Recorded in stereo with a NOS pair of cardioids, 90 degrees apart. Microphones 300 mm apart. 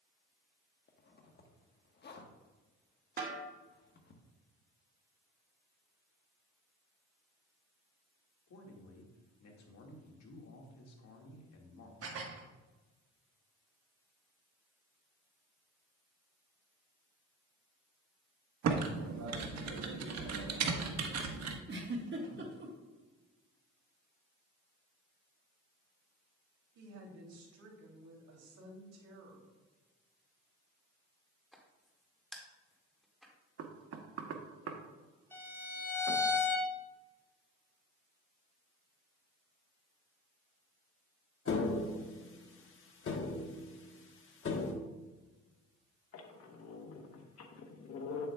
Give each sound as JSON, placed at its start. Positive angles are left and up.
{"t": 0.9, "sound": "a zipper", "azimuth_deg": 35, "distance_m": 1.2}
{"t": 3.2, "sound": "a snare drum", "azimuth_deg": -35, "distance_m": 2.0}
{"t": 8.5, "sound": "a man speaking", "azimuth_deg": 60, "distance_m": 2.0}
{"t": 12.0, "sound": "dishes clattering", "azimuth_deg": -50, "distance_m": 1.3}
{"t": 18.6, "sound": "typing on a keyboard", "azimuth_deg": -60, "distance_m": 1.3}
{"t": 21.7, "sound": "a giggle", "azimuth_deg": -40, "distance_m": 1.6}
{"t": 26.8, "sound": "a woman speaking", "azimuth_deg": -60, "distance_m": 3.0}
{"t": 31.5, "sound": "a crack", "azimuth_deg": 0, "distance_m": 1.8}
{"t": 33.6, "sound": "knocking", "azimuth_deg": -55, "distance_m": 1.0}
{"t": 35.3, "sound": "a violin", "azimuth_deg": 5, "distance_m": 1.2}
{"t": 41.5, "sound": "tapping", "azimuth_deg": 45, "distance_m": 1.2}
{"t": 46.1, "sound": "a squeak", "azimuth_deg": 55, "distance_m": 1.0}